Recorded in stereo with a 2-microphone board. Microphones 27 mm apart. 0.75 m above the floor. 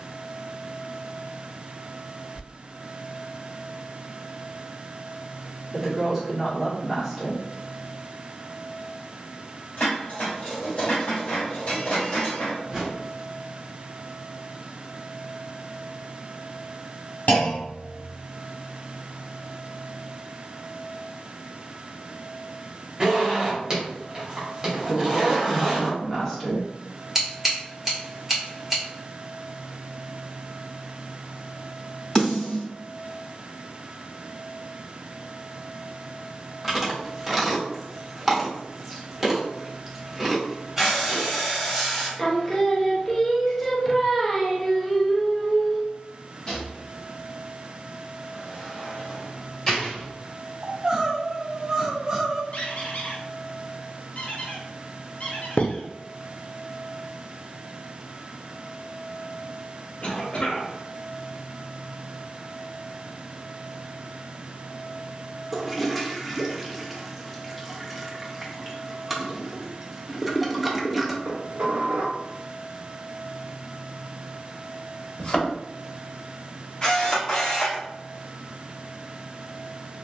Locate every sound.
2.4 s a whoosh: 35° left (ahead or behind), 1.8 m
5.7 s a woman speaking: 5° right (ahead or behind), 1.6 m
9.8 s dishes clattering: 40° left (ahead or behind), 1.8 m
12.7 s a whoosh: 20° right (ahead or behind), 1.7 m
17.3 s a clunk: 80° left, 1.1 m
23.0 s a zipper: 20° right (ahead or behind), 1.3 m
24.9 s a woman speaking: 15° left (ahead or behind), 1.5 m
27.1 s scissors: 10° right (ahead or behind), 1.7 m
32.1 s a snare drum: 20° left (ahead or behind), 1.9 m
36.6 s chewing: 5° right (ahead or behind), 1.1 m
40.8 s breathing: 10° right (ahead or behind), 1.5 m
42.2 s singing: 10° left (ahead or behind), 0.5 m
46.5 s a rattle: 15° left (ahead or behind), 1.9 m
50.6 s crying: 25° right (ahead or behind), 0.7 m
52.5 s a squeak: 55° left (ahead or behind), 0.6 m
55.6 s a thud: 50° left (ahead or behind), 0.6 m
60.0 s a cough: 45° left (ahead or behind), 0.6 m
65.5 s a toilet flushing: centre (ahead or behind), 0.5 m
71.2 s dishes clattering: 70° right (ahead or behind), 1.1 m
75.2 s a thud: 40° left (ahead or behind), 0.7 m
76.8 s a camera shutter: 25° left (ahead or behind), 1.0 m